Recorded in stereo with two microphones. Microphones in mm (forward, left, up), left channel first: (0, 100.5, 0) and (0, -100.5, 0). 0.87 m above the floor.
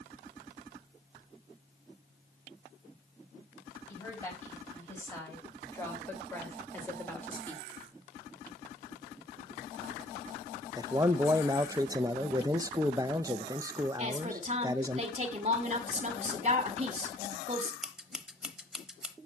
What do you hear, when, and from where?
3.9 s a woman speaking: 10° left (ahead or behind), 4.5 m; by 7.7 s 5° left (ahead or behind), 1.8 m
10.8 s a man speaking: 20° right (ahead or behind), 0.5 m
14.0 s a woman speaking: 35° right (ahead or behind), 2 m
17.8 s scissors: 5° right (ahead or behind), 0.8 m